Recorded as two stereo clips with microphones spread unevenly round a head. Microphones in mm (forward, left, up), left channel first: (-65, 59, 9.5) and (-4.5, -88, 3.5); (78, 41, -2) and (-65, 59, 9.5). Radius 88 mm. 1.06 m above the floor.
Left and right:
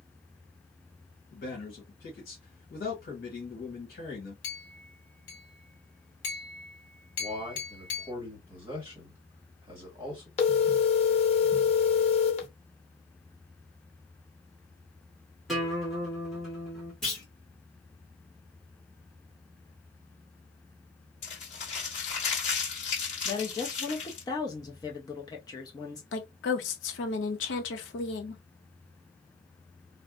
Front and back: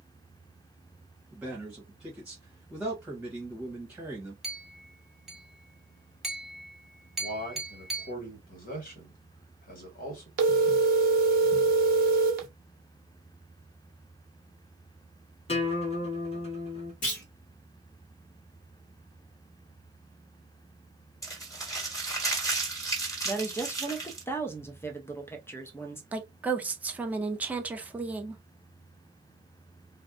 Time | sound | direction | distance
1.3 | a man speaking | 90° left | 1.3 m
4.4 | a clink | 85° left | 0.9 m
7.2 | a man speaking | 10° left | 1.4 m
10.4 | a phone ringing | 160° left | 0.8 m
15.5 | a guitar | 20° left | 1.0 m
17.0 | a clunk | 25° left | 1.3 m
21.2 | crumpling | 60° left | 1.6 m
23.2 | a woman speaking | 55° left | 0.6 m
26.1 | a woman speaking | 90° left | 0.7 m